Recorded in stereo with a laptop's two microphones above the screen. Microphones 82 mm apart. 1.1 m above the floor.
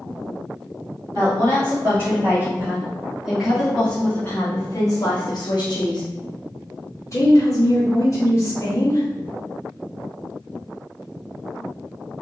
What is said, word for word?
Melt one ounce of butter in a baking pan, then cover the bottom of the pan with thin slices of Swiss cheese. Jane tells me you're going to New Spain?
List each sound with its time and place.
1.1 s a woman speaking: 35° right (ahead or behind), 1.8 m; by 6.0 s 65° left (ahead or behind), 1.3 m
7.1 s a woman speaking: 40° left (ahead or behind), 1.3 m